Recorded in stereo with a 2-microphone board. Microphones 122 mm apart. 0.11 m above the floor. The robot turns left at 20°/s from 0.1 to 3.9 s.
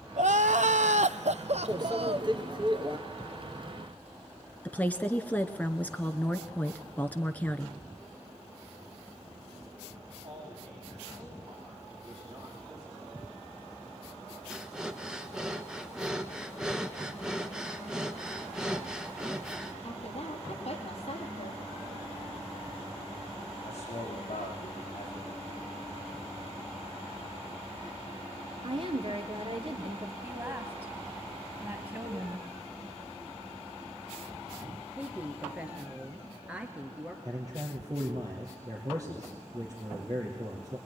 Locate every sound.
0.2 s crying: 85° right, 0.6 m; by 2.3 s 130° right, 0.6 m
1.7 s a microwave: 35° right (ahead or behind), 1.3 m; by 3.0 s 45° right (ahead or behind), 1.3 m
4.7 s a woman speaking: 15° left (ahead or behind), 1.2 m
10.2 s a man speaking: 30° right (ahead or behind), 8.5 m
14.5 s breathing: 5° right (ahead or behind), 1.1 m
19.8 s a woman speaking: 55° left (ahead or behind), 4 m
23.6 s a man speaking: 55° left (ahead or behind), 7.5 m
28.6 s a woman speaking: 50° right (ahead or behind), 2 m
30.2 s a woman speaking: 25° right (ahead or behind), 2.5 m
35.0 s a woman speaking: 10° right (ahead or behind), 1.6 m
37.2 s a man speaking: 30° right (ahead or behind), 3.5 m